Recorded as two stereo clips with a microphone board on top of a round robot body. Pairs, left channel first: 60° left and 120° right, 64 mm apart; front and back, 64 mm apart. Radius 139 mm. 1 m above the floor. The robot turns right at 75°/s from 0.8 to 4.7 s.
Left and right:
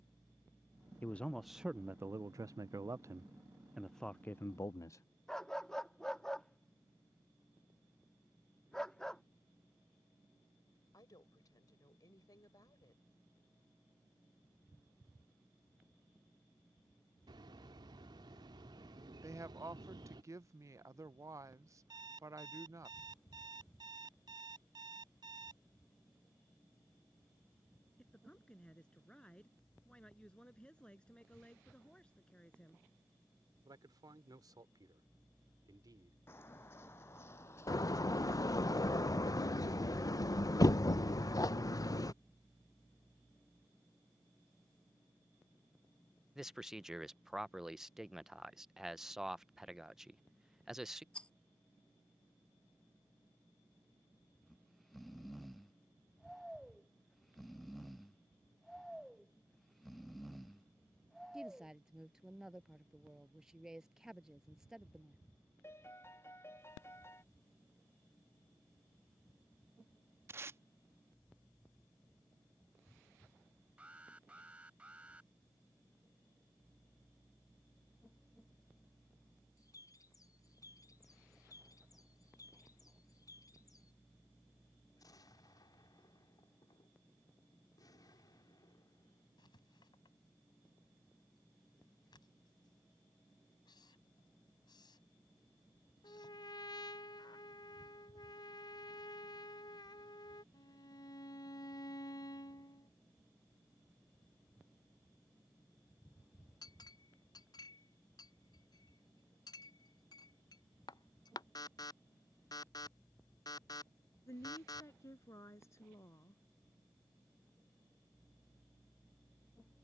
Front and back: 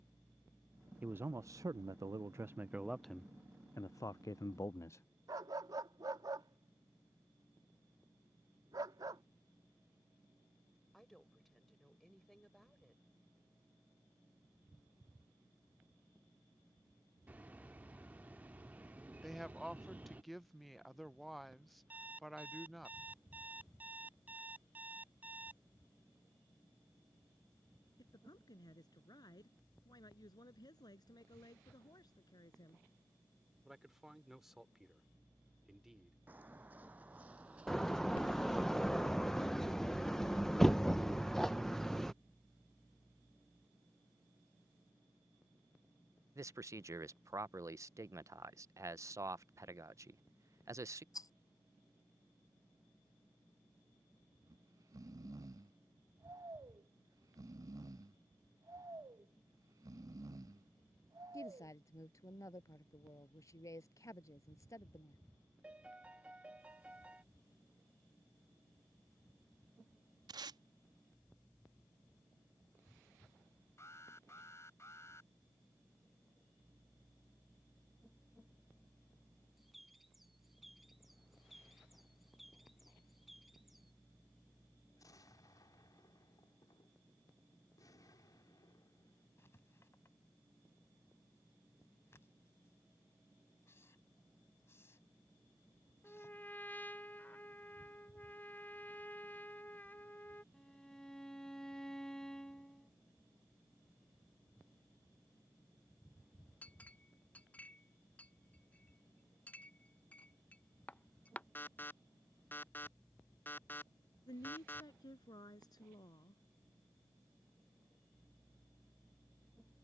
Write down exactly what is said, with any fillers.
He was almost certain that the little dressmaker loved him, and the thought gave him boldness. I don't pretend to know anything about it. They have offered to give me other wives, but I do not. If the Pumpkinhead is to ride, why not use one of his legs to make a leg for the horse that carries him? But I could find no saltpeter. Indeed. This procedure is properly stigmatized as soft pedagogy. As a su- She decided to move to another part of the world where she raised cabbages instead of the men. The needs that give rise to law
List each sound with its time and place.
1.0 s a man speaking: 120° left; by 5.0 s 35° left
5.3 s a dog barking: 145° left
10.9 s a woman speaking: 85° left
17.3 s a bird: 115° right
19.2 s a woman speaking: 90° right
21.9 s an alarm clock: 115° right
28.0 s a man speaking: 15° right
33.6 s a man speaking: 95° right
36.3 s footsteps: 115° left; by 38.7 s 95° left
37.7 s a door slam: 85° left
46.4 s a man speaking: 160° left
51.1 s a rattle: 10° right
54.4 s snoring: 150° left
61.3 s a woman speaking: 35° right
65.6 s a piano: 110° left
70.3 s tape being pulled: 170° right
73.8 s an alarm: 45° right
79.6 s a bird: 95° left
85.0 s an explosion: 35° left
89.4 s writing: 55° left
96.0 s a trumpet: 65° left
100.5 s a violin: 85° left
106.6 s a clink: 70° left
111.5 s an alarm: 60° left
114.3 s a woman speaking: 15° left